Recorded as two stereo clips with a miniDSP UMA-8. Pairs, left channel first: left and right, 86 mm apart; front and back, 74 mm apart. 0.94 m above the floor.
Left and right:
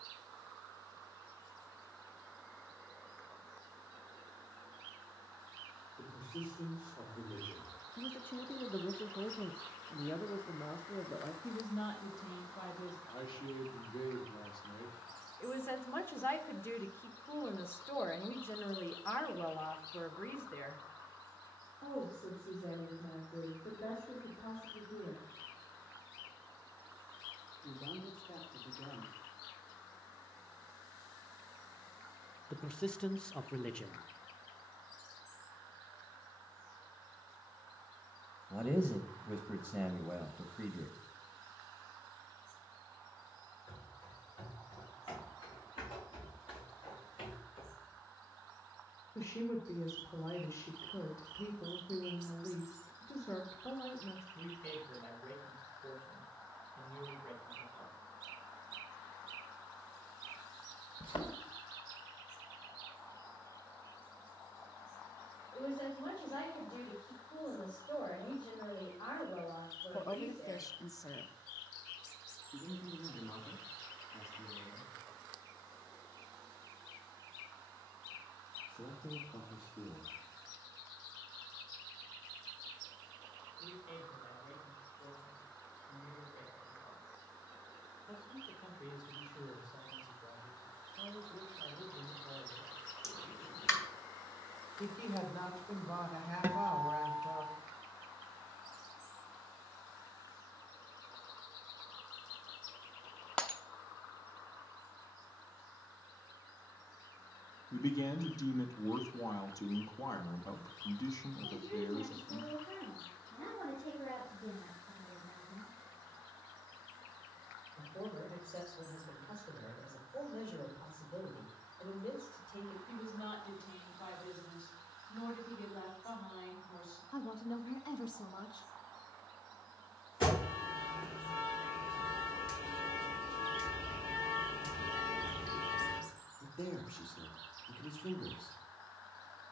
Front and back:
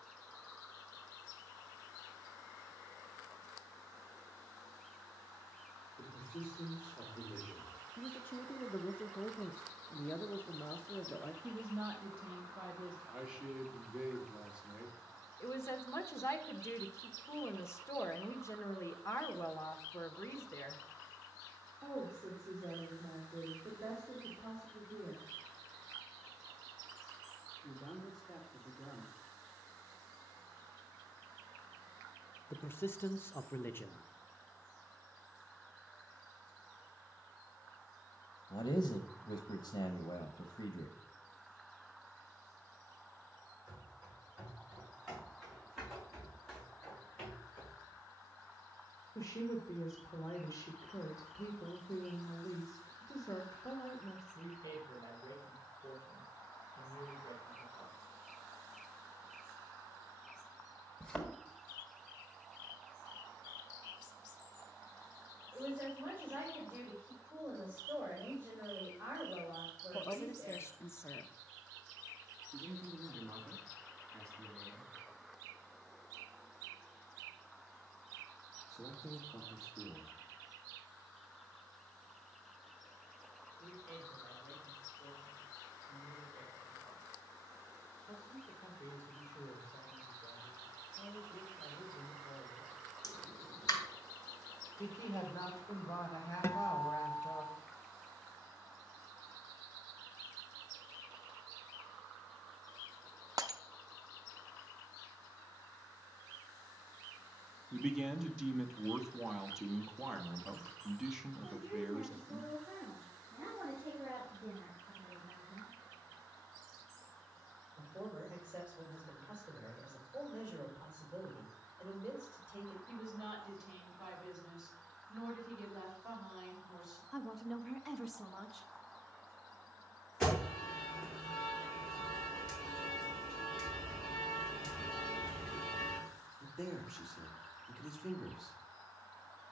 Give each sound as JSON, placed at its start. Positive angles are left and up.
{"t": 6.0, "sound": "a man speaking", "azimuth_deg": 65, "distance_m": 2.5}
{"t": 8.0, "sound": "a man speaking", "azimuth_deg": 45, "distance_m": 0.5}
{"t": 11.4, "sound": "a woman speaking", "azimuth_deg": 125, "distance_m": 0.9}
{"t": 13.1, "sound": "a man speaking", "azimuth_deg": 105, "distance_m": 1.6}
{"t": 15.4, "sound": "a woman speaking", "azimuth_deg": 40, "distance_m": 1.0}
{"t": 21.8, "sound": "a woman speaking", "azimuth_deg": 105, "distance_m": 2.5}
{"t": 27.6, "sound": "a man speaking", "azimuth_deg": 90, "distance_m": 2.5}
{"t": 32.5, "sound": "a man speaking", "azimuth_deg": 20, "distance_m": 0.5}
{"t": 38.5, "sound": "a man speaking", "azimuth_deg": 5, "distance_m": 0.8}
{"t": 43.7, "sound": "running footsteps", "azimuth_deg": 105, "distance_m": 5.5}
{"t": 49.1, "sound": "a woman speaking", "azimuth_deg": 40, "distance_m": 1.2}
{"t": 54.4, "sound": "a man speaking", "azimuth_deg": 35, "distance_m": 3.5}
{"t": 61.0, "sound": "a thud", "azimuth_deg": 75, "distance_m": 1.2}
{"t": 65.5, "sound": "a woman speaking", "azimuth_deg": 120, "distance_m": 3.0}
{"t": 69.9, "sound": "a woman speaking", "azimuth_deg": 50, "distance_m": 0.6}
{"t": 72.5, "sound": "a man speaking", "azimuth_deg": 140, "distance_m": 2.5}
{"t": 78.7, "sound": "a man speaking", "azimuth_deg": 85, "distance_m": 1.7}
{"t": 83.6, "sound": "a man speaking", "azimuth_deg": 80, "distance_m": 3.0}
{"t": 88.1, "sound": "a man speaking", "azimuth_deg": 55, "distance_m": 3.5}
{"t": 93.0, "sound": "a pop", "azimuth_deg": 35, "distance_m": 1.8}
{"t": 94.8, "sound": "a woman speaking", "azimuth_deg": 50, "distance_m": 3.5}
{"t": 96.4, "sound": "a guitar", "azimuth_deg": -35, "distance_m": 0.5}
{"t": 103.4, "sound": "breaking glass", "azimuth_deg": 165, "distance_m": 0.6}
{"t": 107.7, "sound": "a man speaking", "azimuth_deg": 100, "distance_m": 1.0}
{"t": 111.4, "sound": "a woman speaking", "azimuth_deg": 130, "distance_m": 5.0}
{"t": 117.8, "sound": "a man speaking", "azimuth_deg": 110, "distance_m": 4.0}
{"t": 122.9, "sound": "a woman speaking", "azimuth_deg": 100, "distance_m": 4.5}
{"t": 127.1, "sound": "a woman speaking", "azimuth_deg": 90, "distance_m": 1.1}
{"t": 130.2, "sound": "an alarm", "azimuth_deg": 85, "distance_m": 4.5}
{"t": 136.4, "sound": "a man speaking", "azimuth_deg": 95, "distance_m": 2.5}